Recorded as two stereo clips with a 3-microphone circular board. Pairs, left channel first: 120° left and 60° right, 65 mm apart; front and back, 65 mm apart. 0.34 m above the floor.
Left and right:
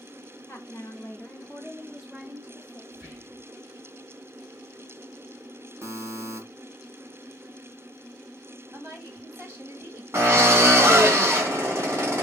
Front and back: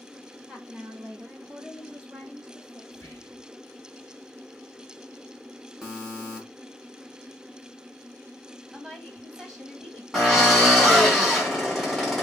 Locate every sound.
0.5 s a woman speaking: 120° left, 1.1 m; by 2.8 s 100° right, 1.2 m
2.9 s whispering: 5° left, 1.1 m
5.8 s a buzzer: 95° right, 1.0 m
8.7 s a woman speaking: 95° right, 2.0 m
10.1 s a drill: 85° right, 1.7 m